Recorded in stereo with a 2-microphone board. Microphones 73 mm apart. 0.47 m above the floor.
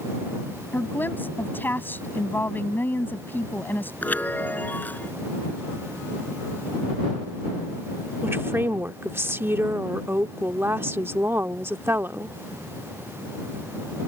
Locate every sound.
0.7 s a woman speaking: 25° left (ahead or behind)
4.0 s a chime: 25° left (ahead or behind)
8.2 s a woman speaking: 30° right (ahead or behind)